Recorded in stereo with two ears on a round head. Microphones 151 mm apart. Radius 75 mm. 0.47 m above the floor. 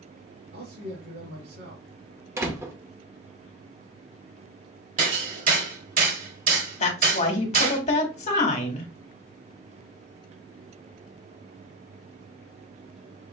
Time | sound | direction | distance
0.5 | a man speaking | 60° right (ahead or behind) | 2.5 m
2.4 | a door slam | 15° right (ahead or behind) | 0.8 m
5.0 | hammering | 50° right (ahead or behind) | 1.4 m
6.8 | a woman speaking | 40° left (ahead or behind) | 1.4 m